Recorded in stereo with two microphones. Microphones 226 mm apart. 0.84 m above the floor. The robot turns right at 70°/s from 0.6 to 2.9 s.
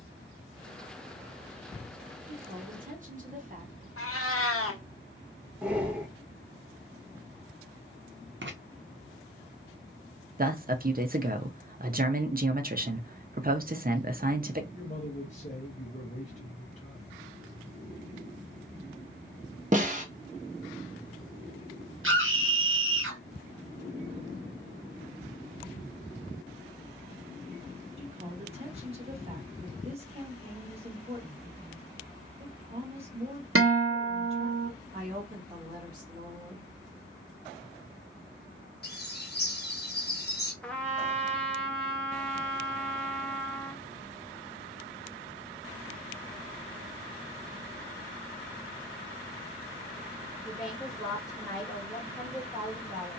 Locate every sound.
2.3 s a woman speaking: 115° right, 1.1 m; by 3.9 s 70° right, 1.1 m
4.0 s a cat meowing: 75° left (ahead or behind), 0.6 m
5.6 s breathing: 5° right (ahead or behind), 0.7 m
8.4 s writing: 55° right (ahead or behind), 0.6 m
10.4 s a man speaking: 40° right (ahead or behind), 0.5 m
14.7 s a man speaking: 30° left (ahead or behind), 0.9 m
19.7 s a snare drum: 35° right (ahead or behind), 0.7 m
22.0 s a scream: 65° right (ahead or behind), 1.1 m
28.0 s a woman speaking: 30° right (ahead or behind), 1.2 m
33.5 s a guitar: 70° right (ahead or behind), 0.6 m
34.9 s a woman speaking: 25° right (ahead or behind), 0.9 m
38.8 s a bird: 45° left (ahead or behind), 0.8 m
40.6 s a trumpet: 5° left (ahead or behind), 0.6 m
50.4 s a woman speaking: 5° right (ahead or behind), 1.2 m